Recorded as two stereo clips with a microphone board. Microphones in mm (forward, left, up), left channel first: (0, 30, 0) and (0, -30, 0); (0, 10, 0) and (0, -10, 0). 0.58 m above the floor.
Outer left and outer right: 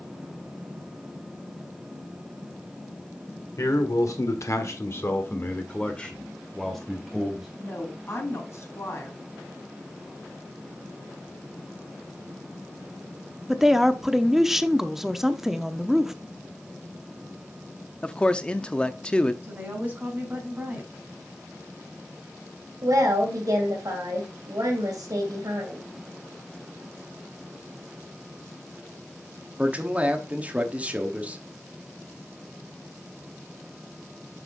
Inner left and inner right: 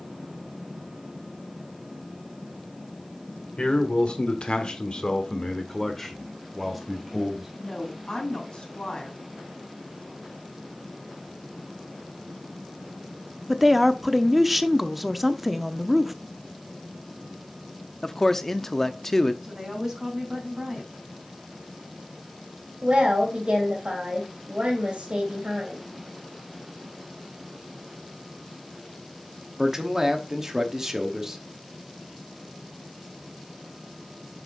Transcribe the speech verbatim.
Here, Wilson detached himself and made a collection, whilst we pulled... No, I'm not Squire. But they are putting new shingles or something on the roof. Of course, intellect, too. It... So they always called me Button Bright. Well, began the five, one must stay behind. Bertram laughed and shrugged his shoulders.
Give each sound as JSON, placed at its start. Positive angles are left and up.
{"t": 3.6, "sound": "a man speaking", "side_deg": 60, "distance_m": 2.0}
{"t": 7.6, "sound": "a woman speaking", "side_deg": 45, "distance_m": 4.0}
{"t": 13.5, "sound": "a woman speaking", "side_deg": -5, "distance_m": 0.7}
{"t": 18.0, "sound": "a man speaking", "side_deg": 15, "distance_m": 0.6}
{"t": 19.4, "sound": "a woman speaking", "side_deg": -20, "distance_m": 5.0}
{"t": 22.8, "sound": "a woman speaking", "side_deg": -70, "distance_m": 2.5}
{"t": 29.6, "sound": "a man speaking", "side_deg": -25, "distance_m": 1.1}